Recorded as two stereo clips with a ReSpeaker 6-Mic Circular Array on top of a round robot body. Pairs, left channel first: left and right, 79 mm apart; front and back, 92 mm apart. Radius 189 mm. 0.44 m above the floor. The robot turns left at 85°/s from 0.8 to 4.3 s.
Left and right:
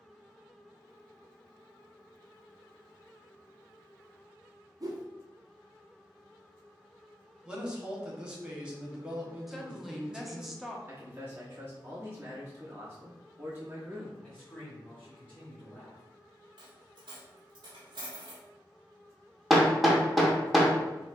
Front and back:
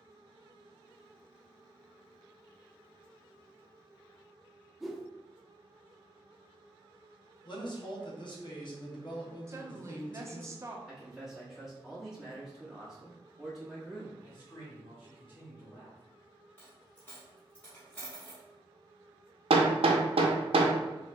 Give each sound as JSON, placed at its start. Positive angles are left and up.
{"t": 4.8, "sound": "a whoosh", "azimuth_deg": -95, "distance_m": 1.0}
{"t": 7.5, "sound": "a man speaking", "azimuth_deg": -10, "distance_m": 1.4}
{"t": 9.5, "sound": "a woman speaking", "azimuth_deg": -175, "distance_m": 0.8}
{"t": 10.9, "sound": "a man speaking", "azimuth_deg": -100, "distance_m": 1.3}
{"t": 14.2, "sound": "a man speaking", "azimuth_deg": 15, "distance_m": 1.8}
{"t": 16.6, "sound": "a dropped coin", "azimuth_deg": -75, "distance_m": 0.6}
{"t": 19.5, "sound": "hammering", "azimuth_deg": 180, "distance_m": 0.7}